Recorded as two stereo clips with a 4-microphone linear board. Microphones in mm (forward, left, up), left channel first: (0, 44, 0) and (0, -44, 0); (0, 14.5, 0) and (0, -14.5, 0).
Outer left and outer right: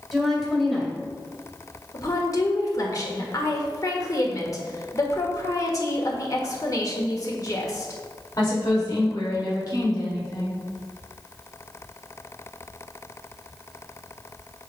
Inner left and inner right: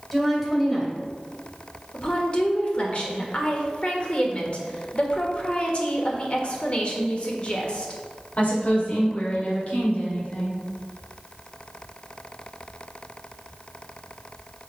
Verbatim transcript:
July twenty-ninth. Upon due reflection, I frankly admit the propriety of the explanation you suggest. I suppose the inquiry never came to anything.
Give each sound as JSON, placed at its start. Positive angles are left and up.
{"t": 0.1, "sound": "a woman speaking", "side_deg": 5, "distance_m": 2.5}
{"t": 1.9, "sound": "a woman speaking", "side_deg": 40, "distance_m": 1.5}
{"t": 8.4, "sound": "a woman speaking", "side_deg": 45, "distance_m": 1.9}